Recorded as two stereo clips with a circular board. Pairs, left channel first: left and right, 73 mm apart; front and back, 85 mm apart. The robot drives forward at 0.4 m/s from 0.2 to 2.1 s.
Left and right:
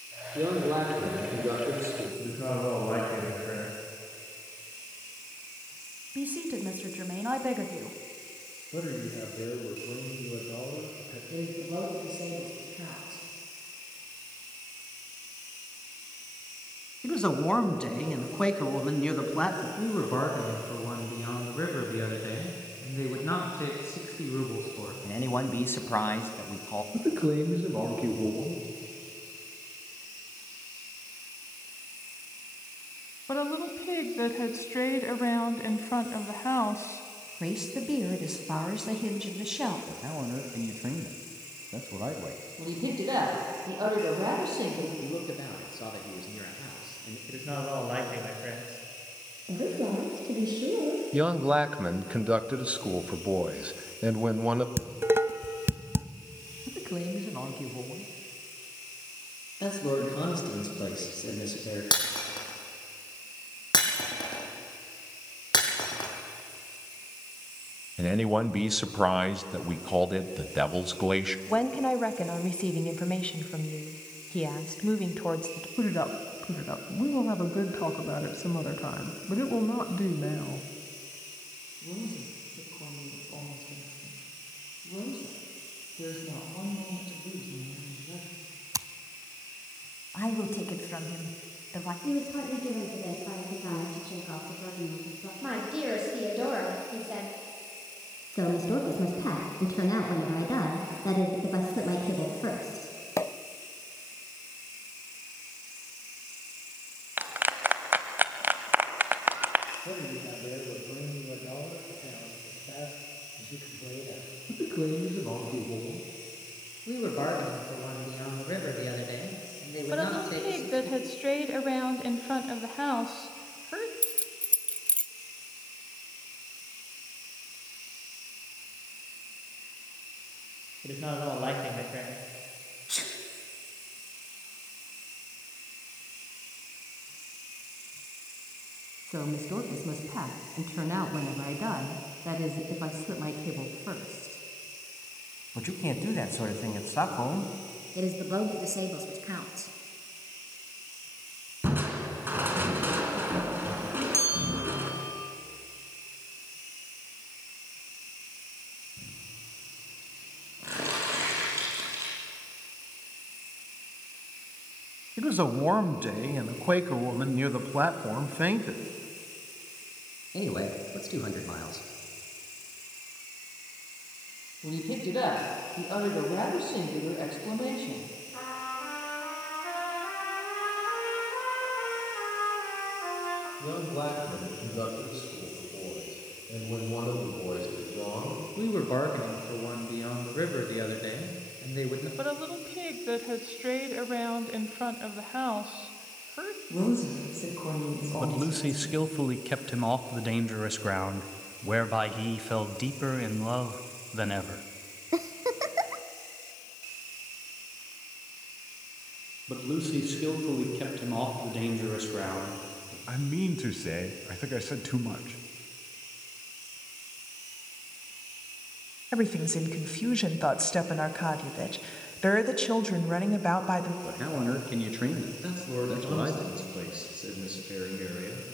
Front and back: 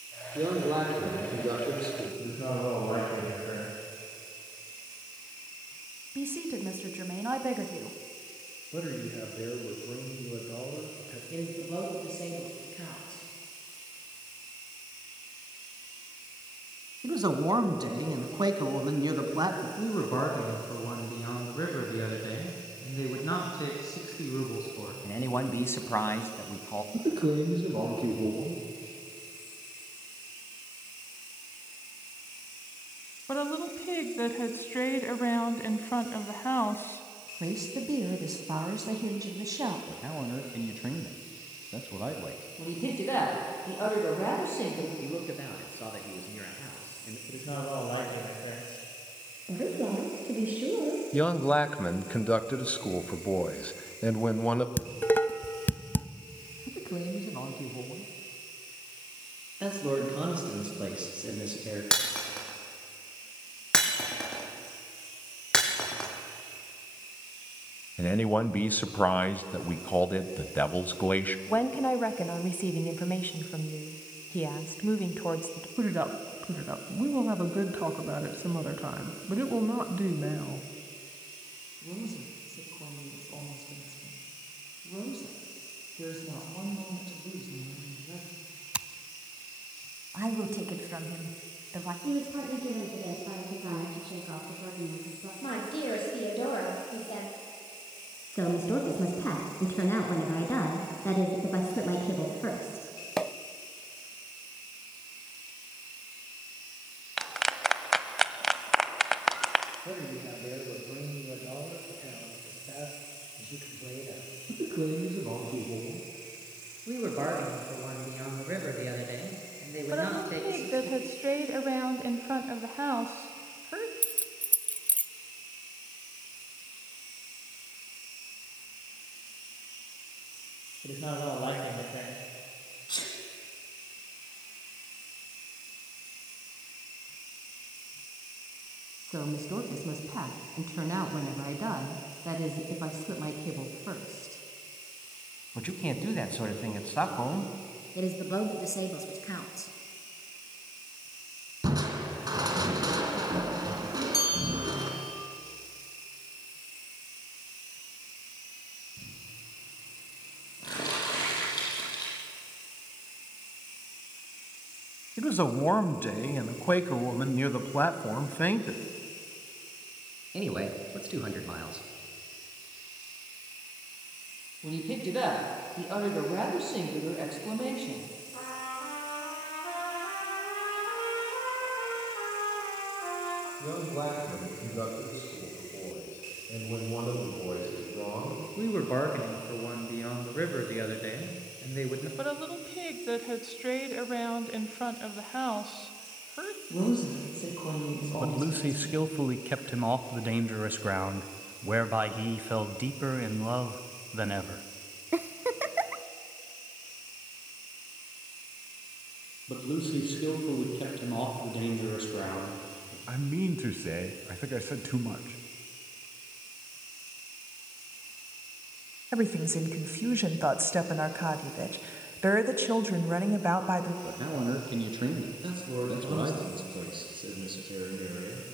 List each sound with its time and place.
0.3 s a man speaking: 135° right, 6.5 m; by 2.1 s 140° right, 7 m
2.2 s a man speaking: 30° left, 5.5 m
6.2 s a woman speaking: 135° right, 1.7 m
8.7 s a man speaking: 70° left, 4 m
11.3 s a woman speaking: 80° right, 6 m
17.0 s a man speaking: 165° left, 2 m
19.8 s a man speaking: 40° left, 3 m
25.0 s a man speaking: 45° left, 1.9 m
26.9 s a man speaking: 155° right, 4 m
33.3 s a woman speaking: 55° left, 1.4 m
37.4 s a woman speaking: 170° right, 1.7 m
39.9 s a man speaking: 105° right, 1.5 m
42.6 s a woman speaking: 65° right, 7 m
45.0 s a man speaking: 70° left, 4 m
47.3 s a man speaking: 15° right, 5 m
49.5 s a woman speaking: 110° right, 5.5 m
51.1 s a man speaking: 50° right, 1.0 m
54.8 s dishes clattering: 55° right, 0.8 m
56.7 s a man speaking: 10° right, 1.8 m
59.6 s a man speaking: 105° left, 5.5 m
61.9 s breaking glass: 80° left, 4 m
68.0 s a man speaking: 10° right, 0.9 m
71.5 s a woman speaking: 35° left, 1.2 m
75.8 s a woman speaking: 120° left, 1.8 m
81.8 s a woman speaking: 90° left, 6 m
88.7 s scissors: 105° right, 0.5 m
90.1 s a woman speaking: 135° left, 2 m
92.0 s a woman speaking: 135° left, 4 m
95.4 s a woman speaking: 10° right, 8 m
98.3 s a woman speaking: 60° left, 3 m
103.2 s a pop: 80° left, 0.6 m
107.2 s a clap: 85° right, 1.1 m
109.8 s a man speaking: 105° left, 6 m
114.5 s a man speaking: 145° left, 3.5 m
116.9 s a man speaking: 120° left, 5 m
119.9 s a woman speaking: straight behind, 1.2 m
124.0 s keys jangling: 40° left, 0.6 m
130.8 s a man speaking: 15° right, 4.5 m
132.9 s a sneeze: straight ahead, 2.5 m
139.1 s a woman speaking: 135° right, 2.5 m
145.6 s a man speaking: 65° left, 2.0 m
147.9 s a woman speaking: 50° right, 2.5 m
151.6 s crushing: 145° right, 2.5 m
154.1 s a bell: 40° left, 5 m
159.0 s crumpling: 40° right, 9 m
165.2 s a man speaking: 50° right, 1.3 m
170.3 s a man speaking: 105° left, 3 m
174.6 s a woman speaking: 95° left, 7.5 m
178.3 s a trumpet: 25° left, 9 m
183.6 s a man speaking: 60° left, 9.5 m
188.6 s a man speaking: 65° left, 3.5 m
192.2 s a woman speaking: 90° right, 1.2 m
196.7 s a woman speaking: 35° left, 7.5 m
198.2 s a man speaking: 175° right, 1.0 m
205.1 s a giggle: 115° right, 0.7 m
209.5 s a man speaking: 5° right, 6 m
213.1 s a man speaking: 175° right, 1.1 m
219.1 s a woman speaking: 160° left, 1.5 m
224.0 s a man speaking: 165° right, 3.5 m
225.4 s a man speaking: 165° right, 5 m